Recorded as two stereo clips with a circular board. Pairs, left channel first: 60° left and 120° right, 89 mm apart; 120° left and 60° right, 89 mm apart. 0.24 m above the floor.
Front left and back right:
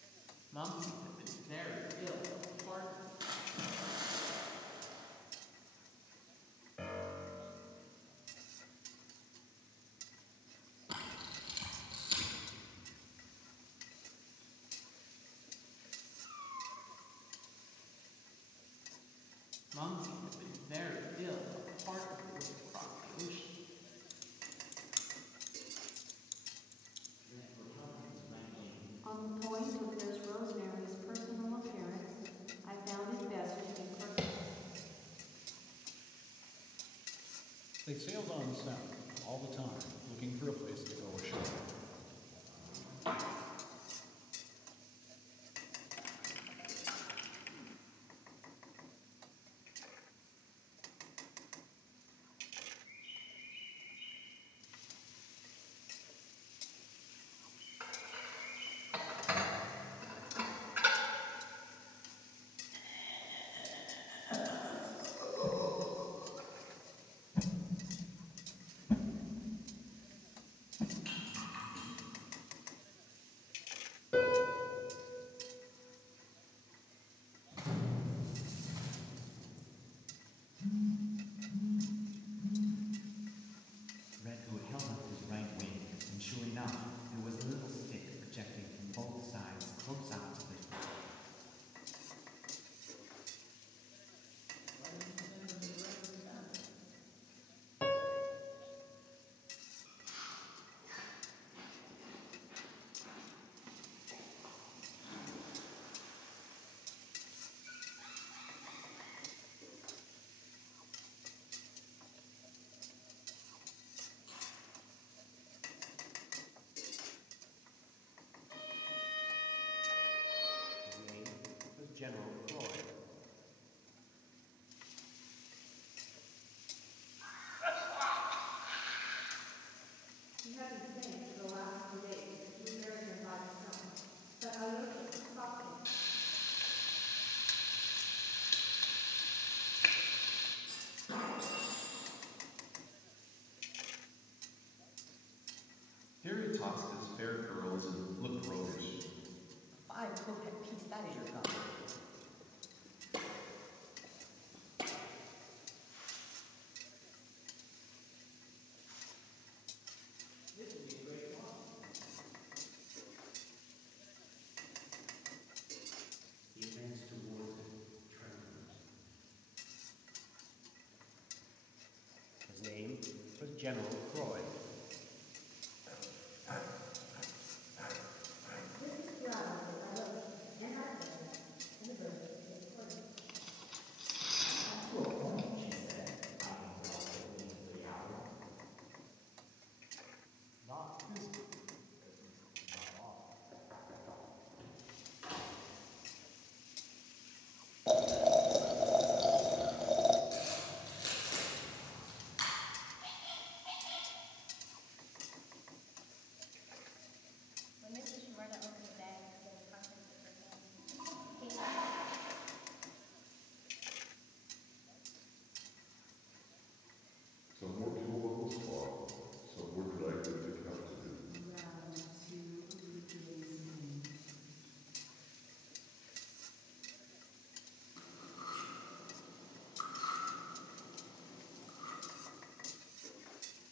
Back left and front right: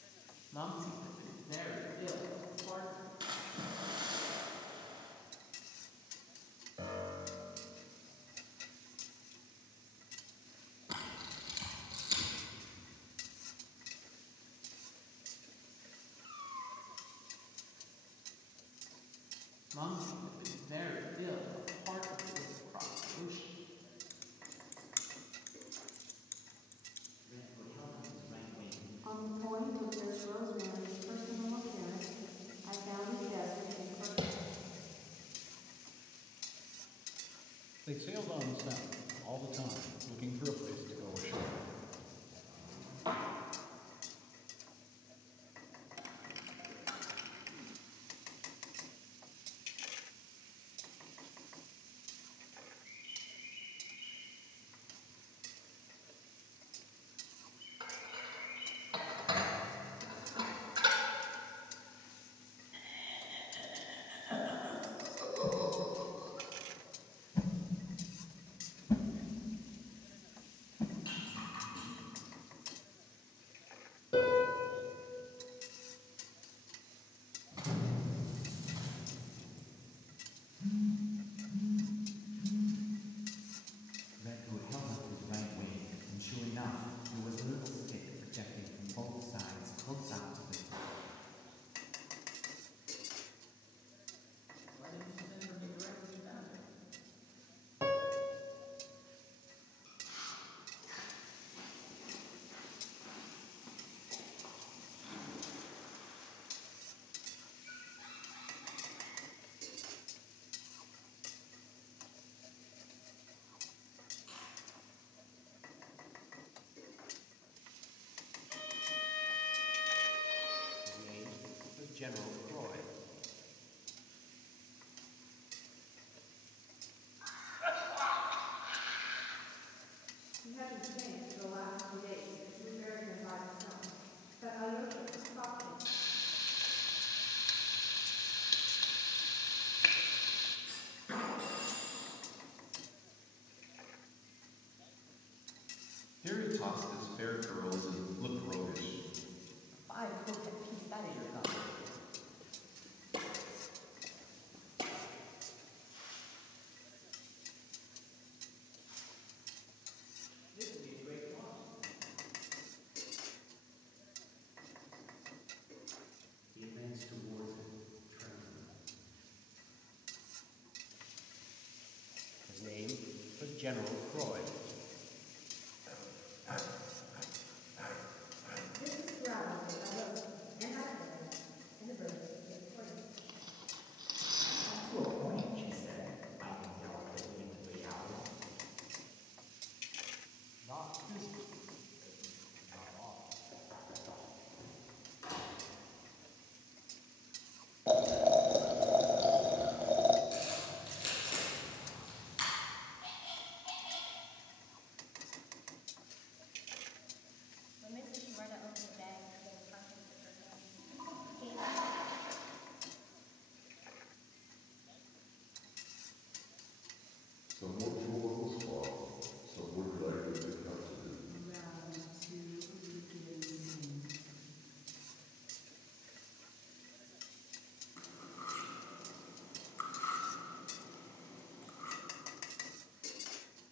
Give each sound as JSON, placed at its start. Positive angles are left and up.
{"t": 0.5, "sound": "a woman speaking", "azimuth_deg": 145, "distance_m": 1.0}
{"t": 3.2, "sound": "a splash", "azimuth_deg": -85, "distance_m": 1.3}
{"t": 6.8, "sound": "a piano", "azimuth_deg": -20, "distance_m": 1.7}
{"t": 10.9, "sound": "a camera shutter", "azimuth_deg": -100, "distance_m": 2.0}
{"t": 16.2, "sound": "a cat meowing", "azimuth_deg": -85, "distance_m": 0.6}
{"t": 19.7, "sound": "a woman speaking", "azimuth_deg": -65, "distance_m": 1.3}
{"t": 24.1, "sound": "typing on a keyboard", "azimuth_deg": 55, "distance_m": 0.5}
{"t": 27.3, "sound": "a man speaking", "azimuth_deg": 80, "distance_m": 3.5}
{"t": 29.0, "sound": "a woman speaking", "azimuth_deg": -25, "distance_m": 1.8}
{"t": 34.2, "sound": "tapping", "azimuth_deg": -45, "distance_m": 1.3}
{"t": 37.9, "sound": "a man speaking", "azimuth_deg": -25, "distance_m": 1.0}
{"t": 41.0, "sound": "a drawer", "azimuth_deg": -100, "distance_m": 2.0}
{"t": 46.0, "sound": "a dropped coin", "azimuth_deg": -5, "distance_m": 0.6}
{"t": 52.9, "sound": "a bird", "azimuth_deg": -130, "distance_m": 2.5}
{"t": 57.8, "sound": "dishes clattering", "azimuth_deg": -55, "distance_m": 1.3}
{"t": 62.7, "sound": "laughter", "azimuth_deg": 10, "distance_m": 2.0}
{"t": 65.4, "sound": "a whoosh", "azimuth_deg": 110, "distance_m": 0.9}
{"t": 71.0, "sound": "a rattle", "azimuth_deg": 145, "distance_m": 3.5}
{"t": 74.1, "sound": "a piano", "azimuth_deg": 135, "distance_m": 1.9}
{"t": 77.5, "sound": "an explosion", "azimuth_deg": -90, "distance_m": 1.9}
{"t": 80.6, "sound": "a phone buzzing", "azimuth_deg": 30, "distance_m": 2.5}
{"t": 84.2, "sound": "a man speaking", "azimuth_deg": 135, "distance_m": 1.1}
{"t": 90.7, "sound": "a gunshot", "azimuth_deg": -60, "distance_m": 1.5}
{"t": 94.8, "sound": "a man speaking", "azimuth_deg": 65, "distance_m": 3.5}
{"t": 97.8, "sound": "a piano", "azimuth_deg": -5, "distance_m": 0.7}
{"t": 99.8, "sound": "chewing", "azimuth_deg": 175, "distance_m": 3.0}
{"t": 104.9, "sound": "a splash", "azimuth_deg": 35, "distance_m": 2.5}
{"t": 107.6, "sound": "a squeak", "azimuth_deg": 150, "distance_m": 3.5}
{"t": 114.3, "sound": "a dropped coin", "azimuth_deg": 40, "distance_m": 3.0}
{"t": 118.5, "sound": "a violin", "azimuth_deg": 50, "distance_m": 1.3}
{"t": 120.8, "sound": "a man speaking", "azimuth_deg": -145, "distance_m": 1.1}
{"t": 127.2, "sound": "a cough", "azimuth_deg": -90, "distance_m": 1.3}
{"t": 130.4, "sound": "a woman speaking", "azimuth_deg": 175, "distance_m": 3.0}
{"t": 135.8, "sound": "frying", "azimuth_deg": 95, "distance_m": 0.8}
{"t": 140.7, "sound": "a clunk", "azimuth_deg": 50, "distance_m": 4.0}
{"t": 146.2, "sound": "a man speaking", "azimuth_deg": 85, "distance_m": 1.5}
{"t": 149.7, "sound": "a man speaking", "azimuth_deg": 150, "distance_m": 1.6}
{"t": 151.4, "sound": "hammering", "azimuth_deg": -85, "distance_m": 2.5}
{"t": 155.8, "sound": "tearing paper", "azimuth_deg": 125, "distance_m": 3.5}
{"t": 160.5, "sound": "a man speaking", "azimuth_deg": 60, "distance_m": 2.5}
{"t": 166.6, "sound": "a man speaking", "azimuth_deg": -105, "distance_m": 2.5}
{"t": 172.5, "sound": "a man speaking", "azimuth_deg": -115, "distance_m": 1.0}
{"t": 175.9, "sound": "sawing", "azimuth_deg": 70, "distance_m": 1.2}
{"t": 178.8, "sound": "a woman speaking", "azimuth_deg": 70, "distance_m": 3.5}
{"t": 183.2, "sound": "tearing paper", "azimuth_deg": -30, "distance_m": 0.8}
{"t": 184.7, "sound": "a man speaking", "azimuth_deg": 45, "distance_m": 3.0}
{"t": 190.6, "sound": "a man speaking", "azimuth_deg": -140, "distance_m": 1.3}
{"t": 193.5, "sound": "knocking", "azimuth_deg": 170, "distance_m": 2.0}
{"t": 197.9, "sound": "boiling", "azimuth_deg": -45, "distance_m": 0.6}
{"t": 200.3, "sound": "a crack", "azimuth_deg": 100, "distance_m": 4.5}
{"t": 203.0, "sound": "a squeak", "azimuth_deg": 135, "distance_m": 3.0}
{"t": 207.8, "sound": "a woman speaking", "azimuth_deg": -175, "distance_m": 1.2}
{"t": 210.8, "sound": "a toilet flushing", "azimuth_deg": -85, "distance_m": 0.8}
{"t": 217.6, "sound": "a man speaking", "azimuth_deg": 135, "distance_m": 3.5}
{"t": 221.3, "sound": "a woman speaking", "azimuth_deg": -150, "distance_m": 4.0}
{"t": 228.0, "sound": "cutlery clinking", "azimuth_deg": 65, "distance_m": 1.3}